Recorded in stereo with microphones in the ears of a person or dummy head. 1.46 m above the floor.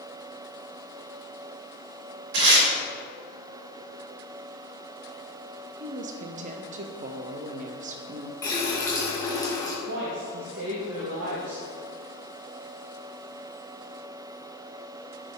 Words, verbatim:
He was content to follow in your school. Twice he saved their lives.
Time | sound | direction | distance
2.3 | tape being pulled | 55° right (ahead or behind) | 2.5 m
5.8 | a woman speaking | 30° right (ahead or behind) | 0.5 m
8.4 | a running tap | 20° left (ahead or behind) | 1.0 m
9.9 | a woman speaking | 50° right (ahead or behind) | 1.1 m